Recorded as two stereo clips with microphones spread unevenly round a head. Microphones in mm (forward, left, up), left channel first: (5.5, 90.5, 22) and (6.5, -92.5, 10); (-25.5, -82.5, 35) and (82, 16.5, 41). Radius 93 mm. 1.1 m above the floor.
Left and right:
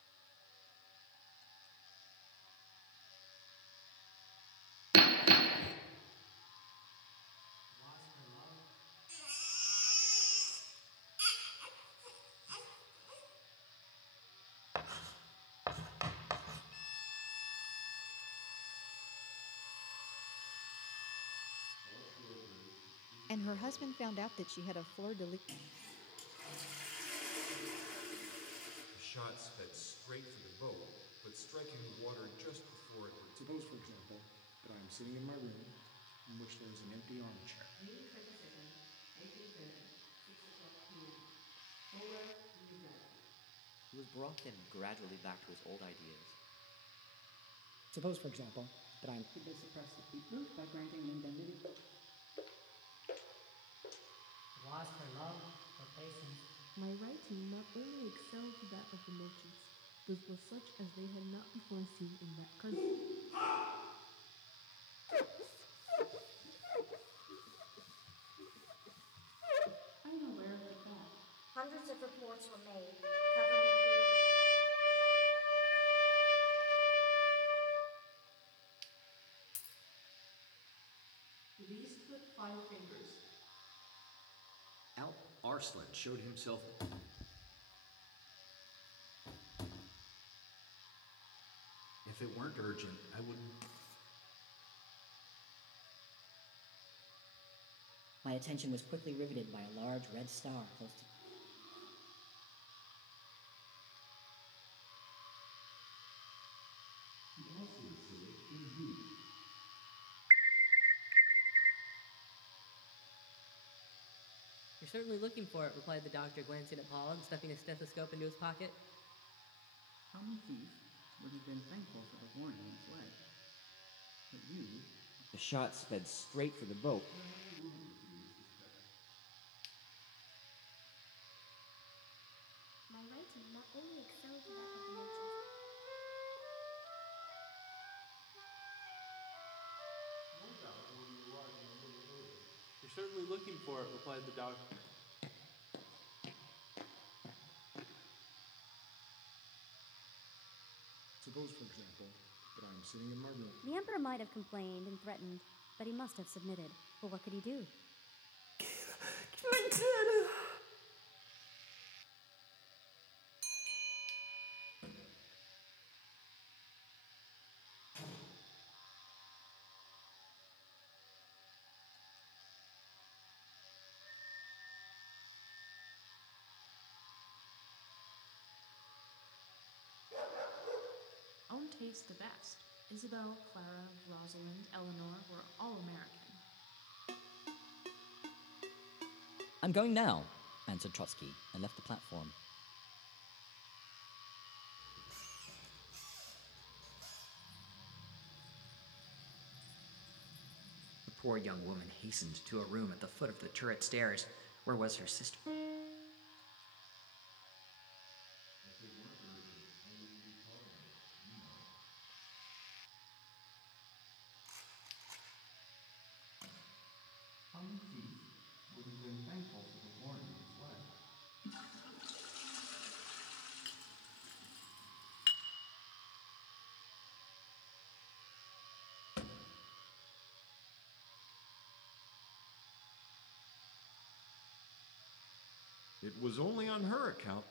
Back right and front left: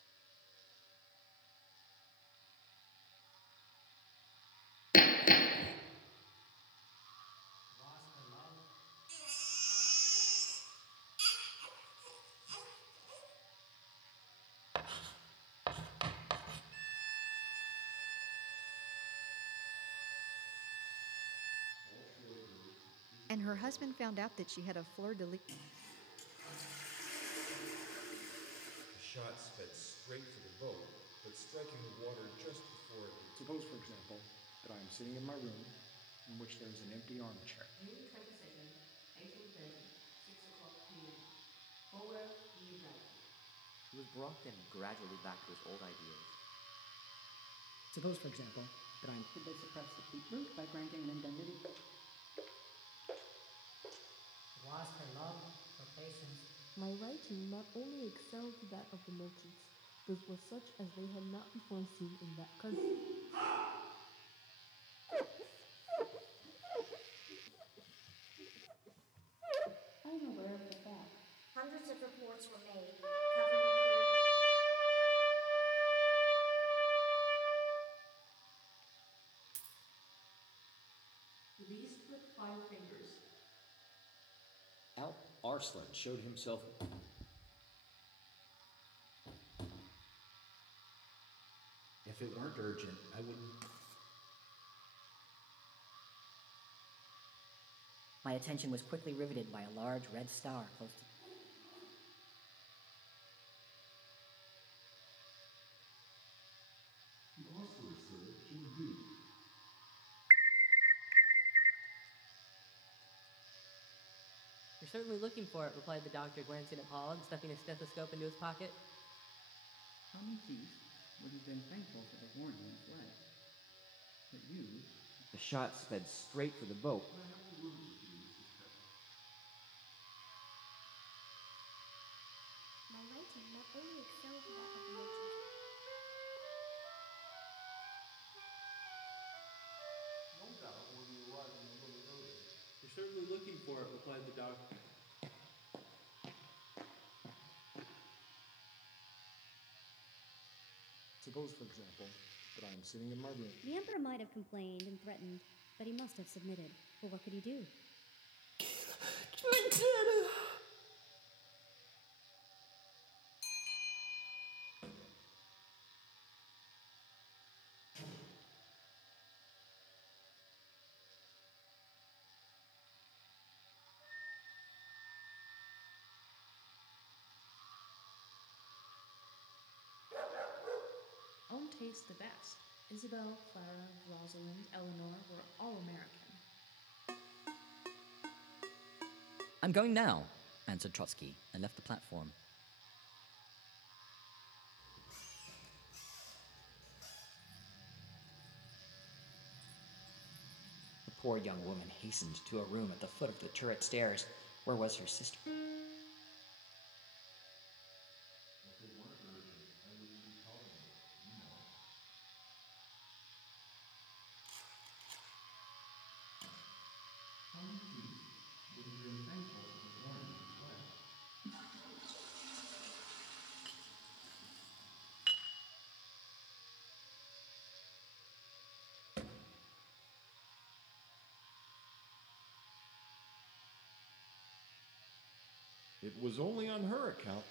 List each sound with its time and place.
4.9 s hammering: 105° right, 1.2 m
7.7 s a man speaking: 85° right, 9.5 m
9.1 s a baby crying: 10° right, 7 m
14.8 s writing: 15° right, 1.8 m
16.7 s a violin: 40° left, 4.5 m
21.8 s a man speaking: 135° right, 9 m
23.3 s a woman speaking: 30° left, 0.5 m
25.5 s a toilet flushing: straight behind, 6 m
28.9 s a man speaking: 90° left, 4.5 m
33.4 s a man speaking: 55° right, 2.5 m
37.8 s a woman speaking: 45° right, 8 m
43.9 s a man speaking: 145° left, 1.5 m
47.9 s a man speaking: 150° right, 0.9 m
49.4 s a man speaking: 40° right, 2 m
51.6 s footsteps: 45° right, 1.2 m; by 54.0 s 135° left, 3.5 m
54.6 s a man speaking: 20° right, 6 m
56.8 s a woman speaking: 75° right, 1.1 m
62.7 s a shout: 40° left, 3.5 m
65.1 s a squeak: 130° left, 0.7 m
70.0 s a woman speaking: 80° right, 3 m
71.5 s a woman speaking: 10° left, 4.5 m
73.0 s a trumpet: 140° left, 1.6 m
79.5 s a dropped coin: 75° left, 2.5 m
81.6 s a woman speaking: 125° right, 8.5 m
85.0 s a man speaking: 85° right, 2 m
86.8 s a cupboard door: 155° left, 0.8 m
92.0 s a man speaking: 95° left, 3 m
93.6 s writing: 35° left, 3.5 m
98.2 s a man speaking: 35° right, 1.8 m
101.1 s a whoosh: 35° right, 6.5 m
107.4 s a man speaking: 45° right, 9 m
110.3 s an alarm: 25° right, 0.8 m
114.8 s a man speaking: 135° left, 1.3 m
120.1 s a man speaking: 120° right, 1.8 m
125.3 s a man speaking: 145° left, 0.7 m
127.1 s a man speaking: 40° right, 10 m
132.9 s a woman speaking: 60° left, 3 m
134.4 s a flute: 15° right, 4 m
140.3 s a man speaking: 35° right, 7 m
142.8 s a man speaking: 175° right, 3 m
144.7 s footsteps: 80° left, 2.5 m; by 147.9 s 165° left, 3.5 m
151.2 s a man speaking: 70° right, 1.7 m
153.6 s a woman speaking: 170° left, 0.6 m
158.6 s a sneeze: 15° right, 1.0 m
163.4 s a bell: 125° right, 3.5 m
164.8 s a thud: 55° right, 8.5 m
167.9 s an explosion: 170° left, 4 m
174.0 s a flute: 60° right, 6 m
180.1 s a dog barking: 35° right, 5 m
181.5 s a woman speaking: 110° right, 1.5 m
187.1 s a ringtone: 30° right, 1.2 m
189.6 s a man speaking: 35° left, 0.5 m
194.8 s a squeak: 130° right, 7 m
197.4 s keys jangling: 65° left, 5.5 m
201.1 s a man speaking: 95° right, 1.3 m
205.5 s a piano: 160° right, 2.5 m
208.6 s a man speaking: 60° right, 7.5 m
214.4 s a rattle: 15° right, 7.5 m
217.5 s a man speaking: 155° right, 8.5 m
221.4 s a toilet flushing: 110° left, 3.5 m
223.7 s a clink: 130° left, 2.5 m
229.2 s a thud: 85° left, 2 m
236.0 s a man speaking: 95° left, 1.0 m